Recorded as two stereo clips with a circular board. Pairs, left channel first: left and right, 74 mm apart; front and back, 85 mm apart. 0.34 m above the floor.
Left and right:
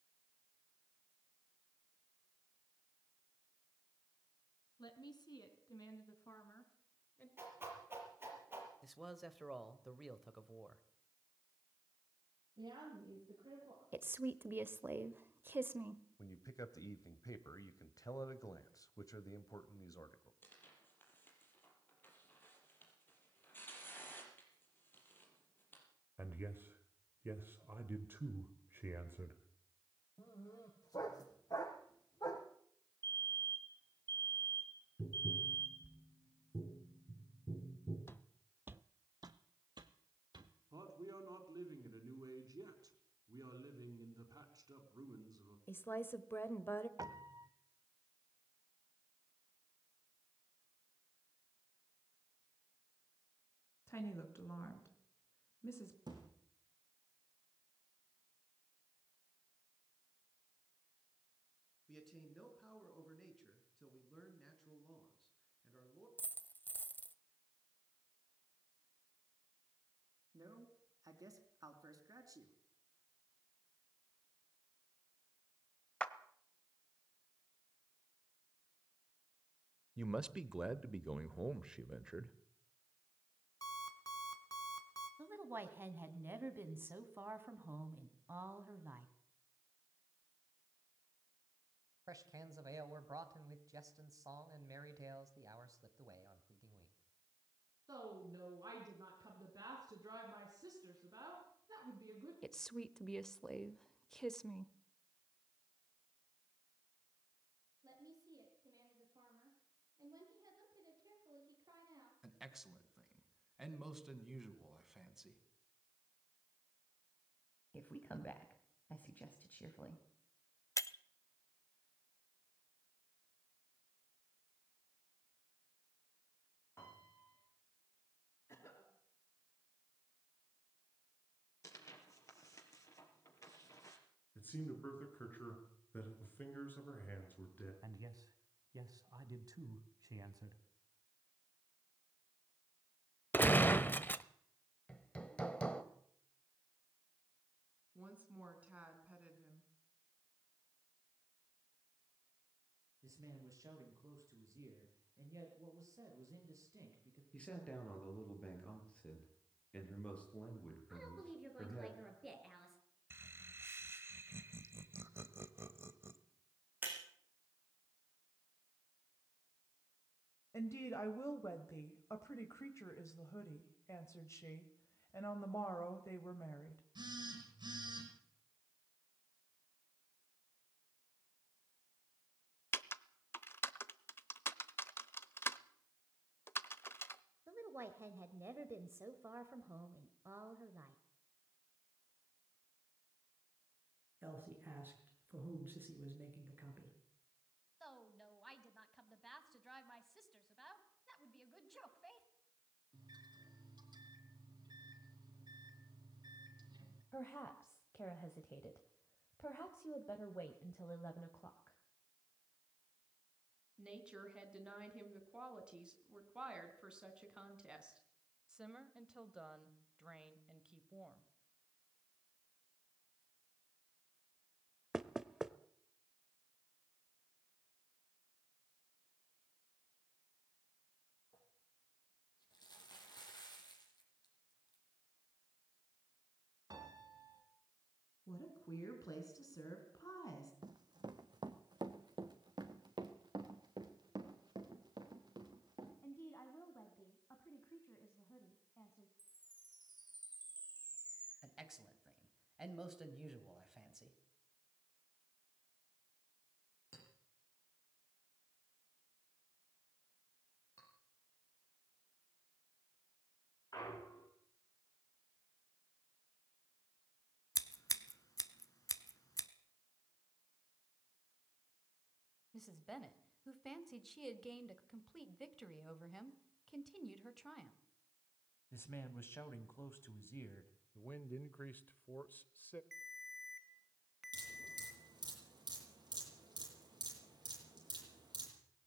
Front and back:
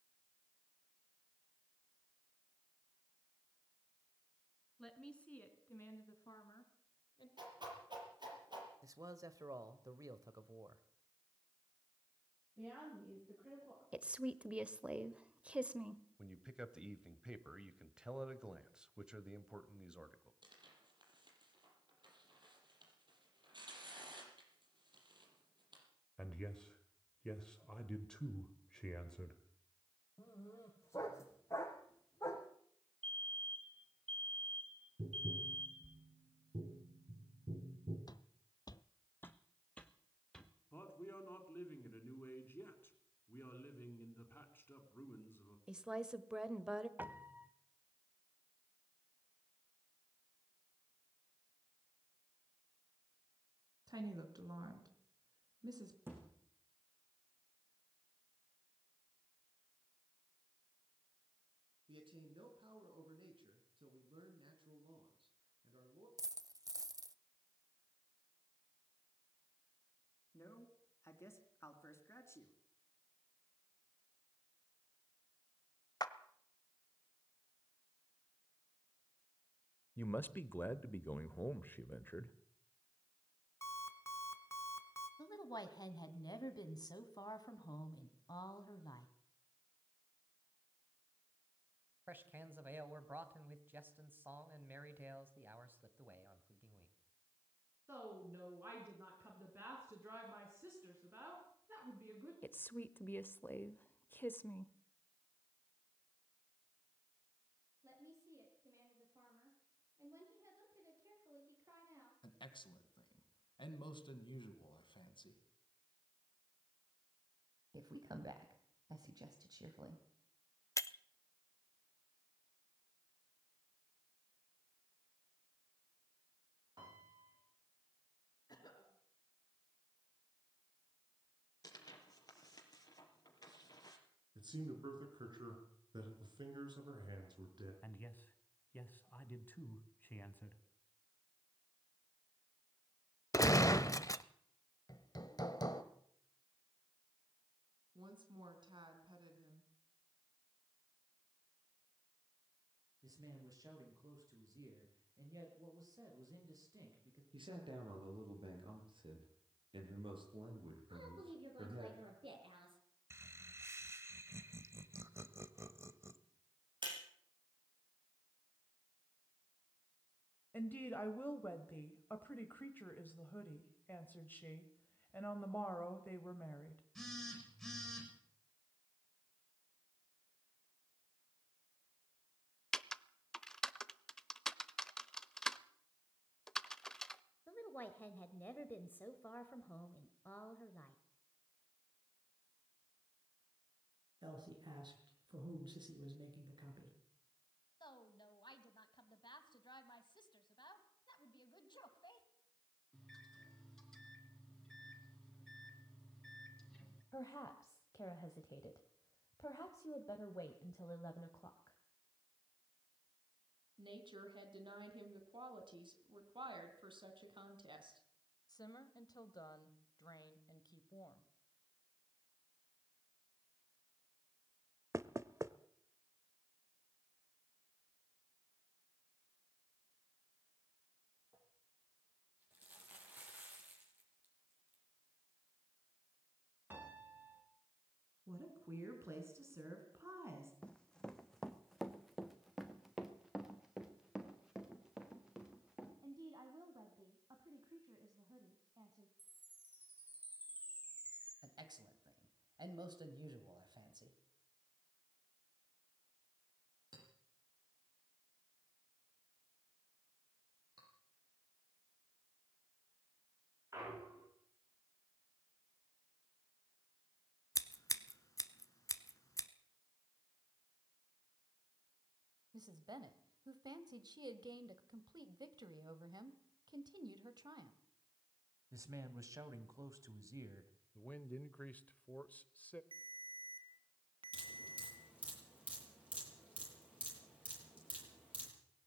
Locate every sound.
4.8 s a woman speaking: 85° left, 3.5 m; by 7.3 s 25° left, 4 m
7.4 s a whoosh: 150° right, 6 m
8.8 s a man speaking: straight behind, 1.4 m
12.6 s a woman speaking: 110° right, 9.5 m
13.9 s a woman speaking: 115° right, 1.0 m
16.2 s a man speaking: 100° left, 1.4 m
20.4 s tearing paper: 150° left, 6 m
26.2 s a man speaking: 75° right, 1.7 m
30.2 s a dog barking: 60° left, 5 m
33.0 s a fire alarm: 75° right, 5 m
35.0 s tapping: 160° left, 3.5 m
38.1 s footsteps: 35° left, 0.7 m; by 40.5 s 80° right, 2.5 m
40.7 s a man speaking: 65° right, 4 m
45.7 s a woman speaking: 105° left, 1.4 m
47.0 s a piano: 115° right, 1.2 m
53.9 s a woman speaking: 140° left, 3.5 m
56.1 s a thud: 115° right, 7 m
61.9 s a man speaking: 175° left, 4.5 m
66.2 s a dropped coin: 145° left, 0.8 m
70.3 s a man speaking: 60° right, 3.5 m
76.0 s a clap: 20° left, 1.2 m
80.0 s a man speaking: 25° right, 0.9 m
83.6 s an alarm clock: 55° left, 2.5 m
85.2 s a woman speaking: 35° right, 2 m
92.1 s a man speaking: 115° right, 1.9 m
97.9 s a woman speaking: 115° right, 4.5 m
102.4 s a woman speaking: 20° left, 1.0 m
107.8 s a woman speaking: 125° right, 8 m
112.2 s a man speaking: 5° right, 2.5 m
117.7 s a woman speaking: 150° left, 1.6 m
120.8 s breaking glass: 50° left, 0.5 m
126.8 s a piano: 145° left, 9.5 m
128.5 s a cough: 45° left, 5.5 m
131.6 s tearing paper: 45° left, 3.5 m
134.3 s a man speaking: 155° left, 5.5 m
137.8 s a man speaking: 65° right, 2.0 m
143.3 s a gunshot: 35° left, 0.8 m
144.9 s hammering: 20° left, 1.5 m
147.9 s a woman speaking: 160° right, 4 m
153.0 s a man speaking: 135° right, 6.5 m
157.3 s a man speaking: 165° left, 6 m
160.9 s a woman speaking: straight behind, 6.5 m
163.1 s laughter: 130° right, 1.5 m
166.8 s breaking glass: 155° right, 7 m
170.5 s a woman speaking: 60° left, 1.8 m
176.9 s a phone buzzing: 90° right, 7 m
182.7 s typing on a keyboard: 80° left, 0.7 m
187.5 s a woman speaking: 55° right, 1.5 m
194.2 s a man speaking: 150° right, 6 m
197.8 s a woman speaking: straight ahead, 3 m
202.9 s a microwave: 85° right, 3.5 m
207.1 s a woman speaking: 40° left, 1.6 m
213.8 s a woman speaking: 170° right, 3 m
218.5 s a woman speaking: 15° right, 1.7 m
224.9 s knocking: 170° right, 0.8 m
231.3 s crumpling: 110° left, 5.5 m
236.7 s a piano: 115° right, 4.5 m
238.3 s a woman speaking: 125° left, 4 m
240.6 s running footsteps: 75° right, 1.1 m; by 245.9 s 100° right, 4.5 m
246.0 s a woman speaking: 140° left, 2.5 m
249.2 s a chime: 105° right, 8.5 m
251.4 s a man speaking: 175° right, 2.5 m
256.9 s a clink: 140° left, 8.5 m
263.7 s a clunk: 125° left, 4.5 m
267.6 s scissors: 50° left, 1.1 m
272.5 s a woman speaking: 175° left, 1.7 m
278.7 s a man speaking: 140° left, 2 m
280.9 s a man speaking: 55° left, 0.9 m
282.9 s a ringtone: straight behind, 1.8 m
284.3 s dripping: 105° right, 10 m